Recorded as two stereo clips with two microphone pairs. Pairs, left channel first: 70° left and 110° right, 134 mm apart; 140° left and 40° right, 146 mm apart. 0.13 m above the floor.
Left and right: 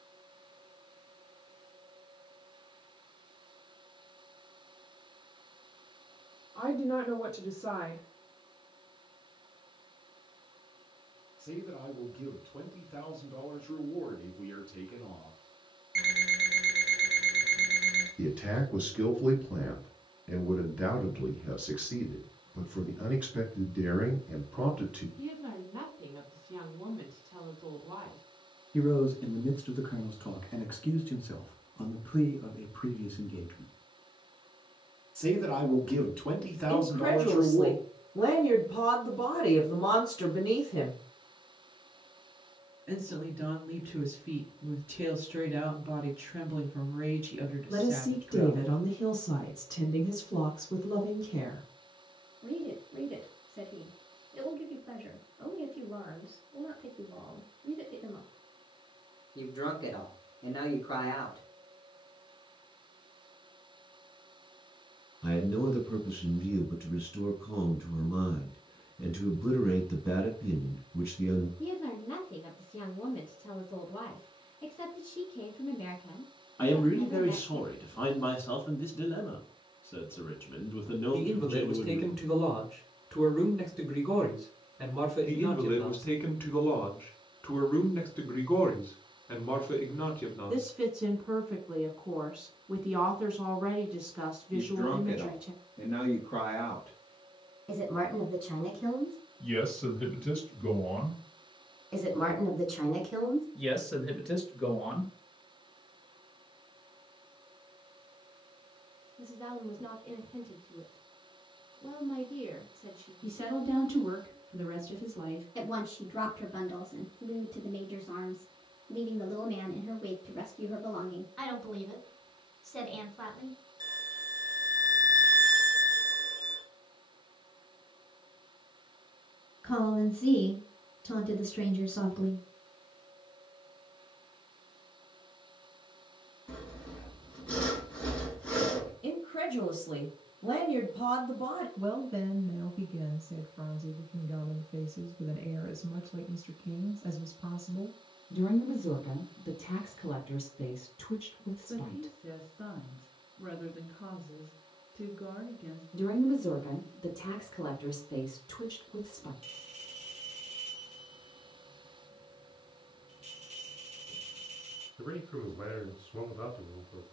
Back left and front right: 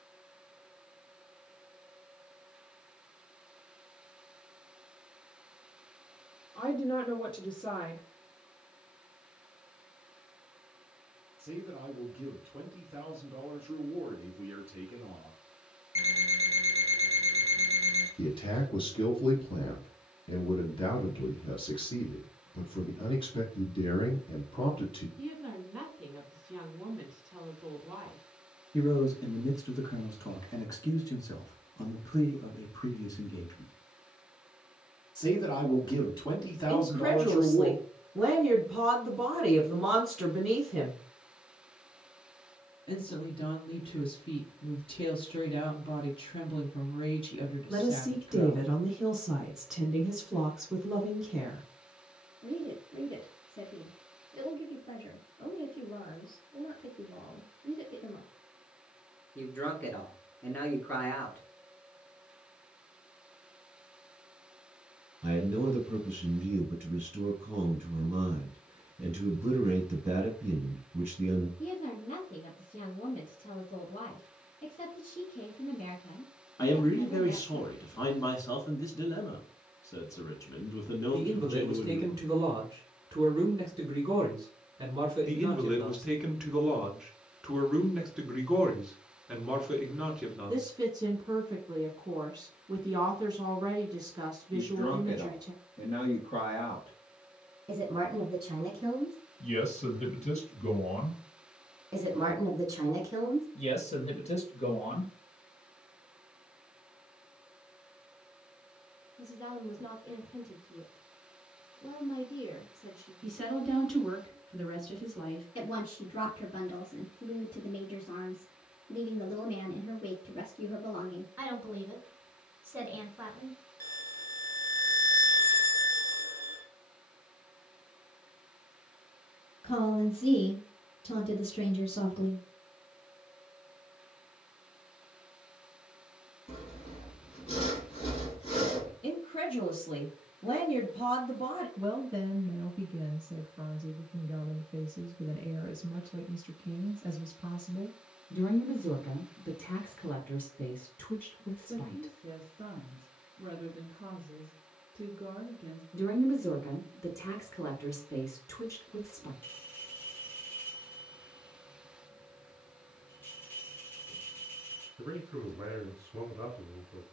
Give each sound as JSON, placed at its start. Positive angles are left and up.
{"t": 6.5, "sound": "a woman speaking", "azimuth_deg": 115, "distance_m": 2.0}
{"t": 11.4, "sound": "a man speaking", "azimuth_deg": 15, "distance_m": 1.5}
{"t": 15.9, "sound": "an alarm clock", "azimuth_deg": 165, "distance_m": 1.3}
{"t": 18.2, "sound": "a man speaking", "azimuth_deg": 175, "distance_m": 1.7}
{"t": 25.2, "sound": "a woman speaking", "azimuth_deg": -115, "distance_m": 1.7}
{"t": 28.7, "sound": "a man speaking", "azimuth_deg": 125, "distance_m": 1.1}
{"t": 35.1, "sound": "a man speaking", "azimuth_deg": 140, "distance_m": 1.6}
{"t": 36.7, "sound": "a woman speaking", "azimuth_deg": 50, "distance_m": 1.9}
{"t": 42.9, "sound": "a woman speaking", "azimuth_deg": 175, "distance_m": 1.5}
{"t": 47.7, "sound": "a woman speaking", "azimuth_deg": 40, "distance_m": 1.7}
{"t": 52.4, "sound": "a woman speaking", "azimuth_deg": 175, "distance_m": 1.9}
{"t": 59.4, "sound": "a man speaking", "azimuth_deg": 70, "distance_m": 1.4}
{"t": 65.2, "sound": "a man speaking", "azimuth_deg": 20, "distance_m": 1.8}
{"t": 71.6, "sound": "a woman speaking", "azimuth_deg": 135, "distance_m": 1.7}
{"t": 76.6, "sound": "a man speaking", "azimuth_deg": 110, "distance_m": 1.1}
{"t": 81.1, "sound": "a man speaking", "azimuth_deg": -20, "distance_m": 1.5}
{"t": 85.2, "sound": "a man speaking", "azimuth_deg": 35, "distance_m": 1.0}
{"t": 90.5, "sound": "a woman speaking", "azimuth_deg": -30, "distance_m": 1.5}
{"t": 94.5, "sound": "a man speaking", "azimuth_deg": 120, "distance_m": 1.5}
{"t": 97.7, "sound": "a woman speaking", "azimuth_deg": -10, "distance_m": 1.7}
{"t": 99.4, "sound": "a man speaking", "azimuth_deg": 145, "distance_m": 2.5}
{"t": 101.9, "sound": "a woman speaking", "azimuth_deg": -10, "distance_m": 1.3}
{"t": 103.5, "sound": "a man speaking", "azimuth_deg": 160, "distance_m": 1.6}
{"t": 109.2, "sound": "a woman speaking", "azimuth_deg": 120, "distance_m": 1.7}
{"t": 113.2, "sound": "a woman speaking", "azimuth_deg": -135, "distance_m": 1.7}
{"t": 115.5, "sound": "a woman speaking", "azimuth_deg": 110, "distance_m": 1.9}
{"t": 121.4, "sound": "a woman speaking", "azimuth_deg": -5, "distance_m": 1.2}
{"t": 123.8, "sound": "a violin", "azimuth_deg": 65, "distance_m": 1.0}
{"t": 129.6, "sound": "a woman speaking", "azimuth_deg": 145, "distance_m": 1.7}
{"t": 136.5, "sound": "sawing", "azimuth_deg": 145, "distance_m": 1.3}
{"t": 139.0, "sound": "a woman speaking", "azimuth_deg": 105, "distance_m": 1.7}
{"t": 141.8, "sound": "a woman speaking", "azimuth_deg": -65, "distance_m": 1.5}
{"t": 148.3, "sound": "a woman speaking", "azimuth_deg": 65, "distance_m": 1.7}
{"t": 151.7, "sound": "a woman speaking", "azimuth_deg": -20, "distance_m": 1.8}
{"t": 155.9, "sound": "a woman speaking", "azimuth_deg": 85, "distance_m": 1.4}
{"t": 159.4, "sound": "a bell", "azimuth_deg": -145, "distance_m": 0.9}
{"t": 165.0, "sound": "a man speaking", "azimuth_deg": 5, "distance_m": 1.6}